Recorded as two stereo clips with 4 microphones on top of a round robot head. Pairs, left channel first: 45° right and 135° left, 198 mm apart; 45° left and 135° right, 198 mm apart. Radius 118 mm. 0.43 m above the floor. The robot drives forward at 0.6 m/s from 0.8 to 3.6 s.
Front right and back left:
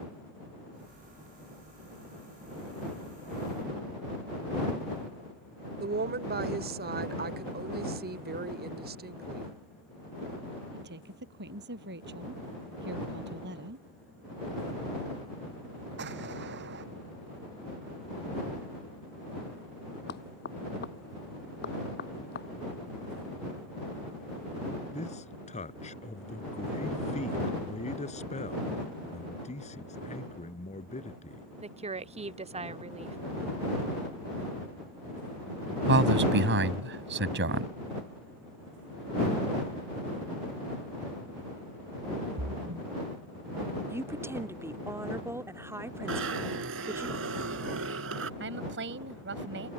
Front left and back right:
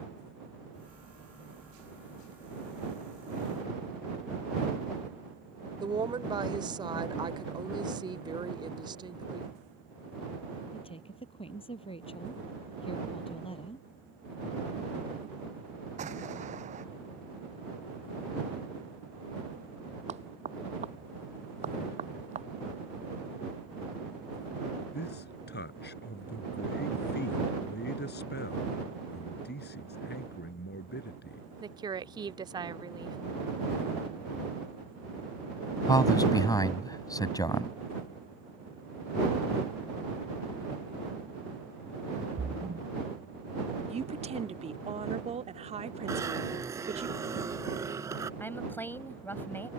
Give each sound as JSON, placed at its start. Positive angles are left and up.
{"t": 5.8, "sound": "a woman speaking", "azimuth_deg": 160}
{"t": 10.7, "sound": "a woman speaking", "azimuth_deg": 105}
{"t": 16.0, "sound": "an explosion", "azimuth_deg": 170}
{"t": 20.1, "sound": "knocking", "azimuth_deg": -80}
{"t": 24.9, "sound": "a man speaking", "azimuth_deg": 10}
{"t": 31.6, "sound": "a woman speaking", "azimuth_deg": 170}
{"t": 35.9, "sound": "a man speaking", "azimuth_deg": 115}
{"t": 42.4, "sound": "a splash", "azimuth_deg": 160}
{"t": 43.9, "sound": "a woman speaking", "azimuth_deg": -155}
{"t": 46.1, "sound": "a zipper", "azimuth_deg": 150}
{"t": 48.4, "sound": "a woman speaking", "azimuth_deg": 125}